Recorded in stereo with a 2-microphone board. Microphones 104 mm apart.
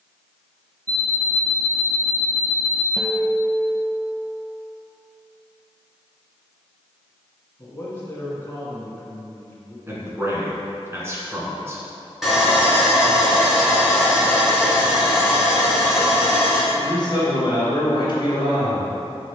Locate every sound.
0.9 s an alarm clock: 35° right (ahead or behind), 1.9 m
3.0 s a guitar: 50° left (ahead or behind), 0.7 m
7.6 s a man speaking: 20° left (ahead or behind), 1.8 m
9.9 s a man speaking: 25° right (ahead or behind), 1.7 m
12.2 s sawing: 5° right (ahead or behind), 1.9 m
16.7 s a man speaking: 45° left (ahead or behind), 2 m